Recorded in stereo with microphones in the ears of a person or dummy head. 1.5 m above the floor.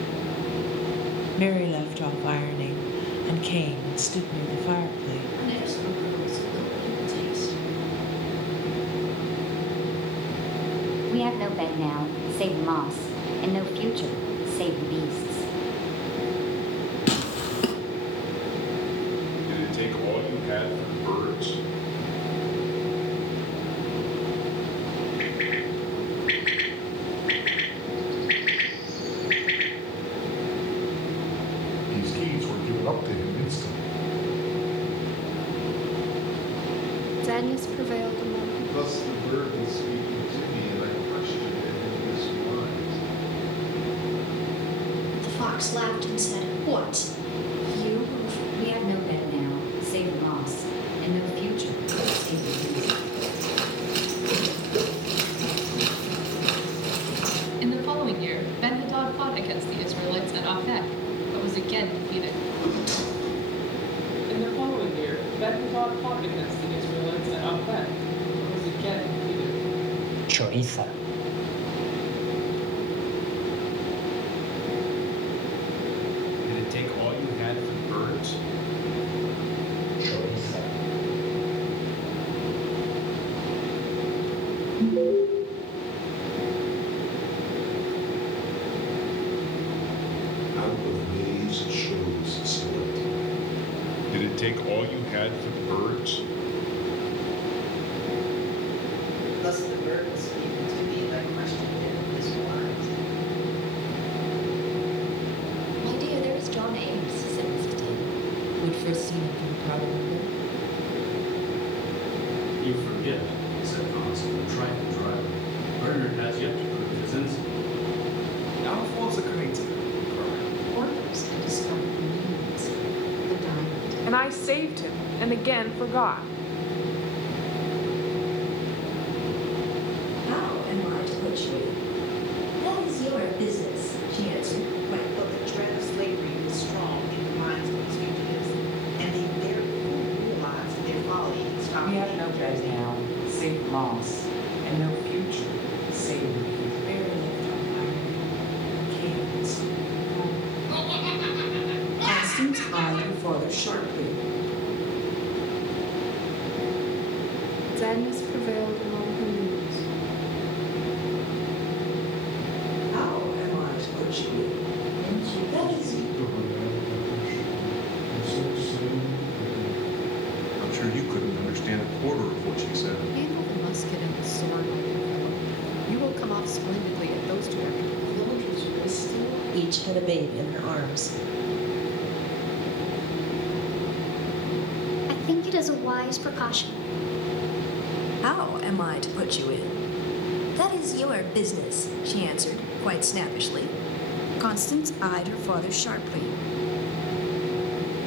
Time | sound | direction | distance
1.4 | a woman speaking | 40° left (ahead or behind) | 0.6 m
5.4 | a woman speaking | 70° left (ahead or behind) | 5 m
11.1 | a woman speaking | 5° right (ahead or behind) | 0.8 m
17.1 | tearing paper | 35° left (ahead or behind) | 1.0 m
19.5 | a man speaking | 30° left (ahead or behind) | 4.5 m
25.2 | a bird | 40° left (ahead or behind) | 5.5 m
31.9 | a man speaking | 15° left (ahead or behind) | 1.9 m
37.2 | a woman speaking | centre (ahead or behind) | 1.2 m
38.7 | a man speaking | 45° left (ahead or behind) | 1.8 m
45.1 | a woman speaking | 30° left (ahead or behind) | 3.5 m
48.5 | a woman speaking | 70° left (ahead or behind) | 3 m
51.9 | a rattle | 40° right (ahead or behind) | 1.8 m
57.6 | a woman speaking | 35° right (ahead or behind) | 2.0 m
62.3 | a drawer | 30° left (ahead or behind) | 5 m
64.3 | a woman speaking | 5° left (ahead or behind) | 4 m
70.3 | a man speaking | 50° right (ahead or behind) | 0.6 m
76.5 | a man speaking | 85° left | 1.0 m
80.0 | a man speaking | 20° left (ahead or behind) | 3 m
84.8 | an alarm | 15° left (ahead or behind) | 2.5 m
90.6 | a man speaking | 85° left | 5 m
94.1 | a man speaking | 40° left (ahead or behind) | 0.8 m
99.4 | a man speaking | 70° left (ahead or behind) | 4 m
105.8 | a woman speaking | 50° right (ahead or behind) | 1.2 m
112.6 | a man speaking | 80° left | 5.5 m
118.6 | a man speaking | 10° left (ahead or behind) | 1.6 m
120.7 | a woman speaking | 25° left (ahead or behind) | 5 m
124.1 | a woman speaking | 15° left (ahead or behind) | 0.5 m
130.3 | a woman speaking | 40° left (ahead or behind) | 2.0 m
135.2 | a woman speaking | 55° left (ahead or behind) | 4.5 m
141.8 | a woman speaking | 10° left (ahead or behind) | 3.5 m
146.8 | a woman speaking | 50° left (ahead or behind) | 4.5 m
150.7 | laughter | 75° left (ahead or behind) | 5 m
152.0 | a woman speaking | 15° left (ahead or behind) | 3.5 m
157.8 | a woman speaking | 15° left (ahead or behind) | 0.9 m
162.9 | a woman speaking | 65° left (ahead or behind) | 4 m
165.0 | a man speaking | 30° left (ahead or behind) | 1.5 m
170.6 | a man speaking | 15° left (ahead or behind) | 1.6 m
173.1 | a woman speaking | 55° left (ahead or behind) | 0.7 m
178.0 | a woman speaking | 80° left | 4.5 m
179.5 | a woman speaking | 35° right (ahead or behind) | 0.7 m
185.1 | a woman speaking | 75° left (ahead or behind) | 1.0 m
188.2 | a woman speaking | 70° left (ahead or behind) | 0.8 m
194.4 | a woman speaking | 75° left (ahead or behind) | 0.5 m